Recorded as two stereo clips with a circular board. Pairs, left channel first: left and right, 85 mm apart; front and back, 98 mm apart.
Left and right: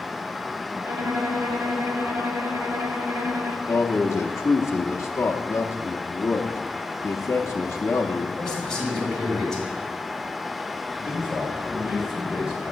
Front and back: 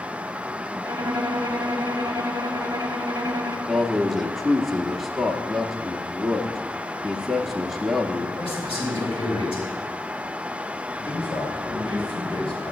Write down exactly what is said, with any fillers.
Although the truth of this thought left me to work, the effects was reality.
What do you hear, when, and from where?
0.8 s a violin: 135° right, 0.7 m
3.7 s a man speaking: 90° left, 0.7 m
8.4 s a man speaking: 5° left, 3 m
10.9 s a man speaking: 15° right, 3 m